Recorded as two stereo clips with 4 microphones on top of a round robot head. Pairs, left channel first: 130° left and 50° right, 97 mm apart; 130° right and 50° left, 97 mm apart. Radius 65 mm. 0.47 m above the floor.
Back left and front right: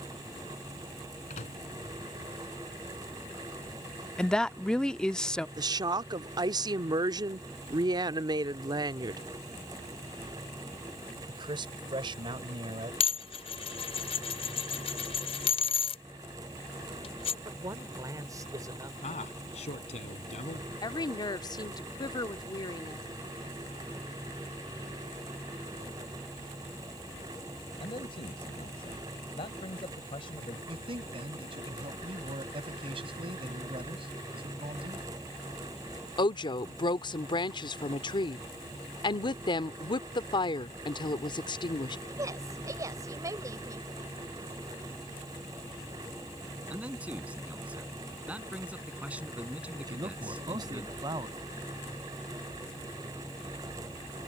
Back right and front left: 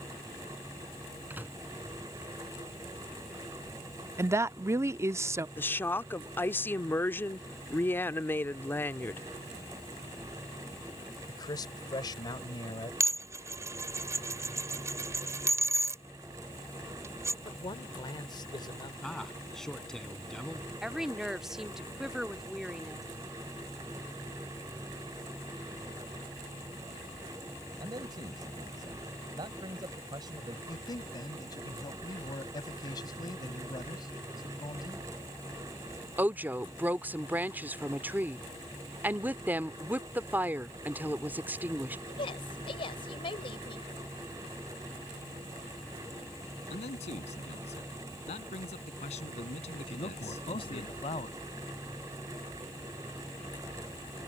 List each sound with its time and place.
1.3 s a microwave: 120° left
4.2 s a woman speaking: 55° left
5.6 s a woman speaking: 70° right
11.3 s a man speaking: 85° right
13.0 s dishes clattering: 110° left
17.4 s a man speaking: 100° right
19.0 s a man speaking: 145° left
20.8 s a woman speaking: 135° left
27.8 s a man speaking: 95° left
30.7 s a man speaking: 80° right
36.2 s a woman speaking: 115° left
42.1 s a woman speaking: 105° right
46.7 s a man speaking: 125° right
49.9 s a man speaking: 100° right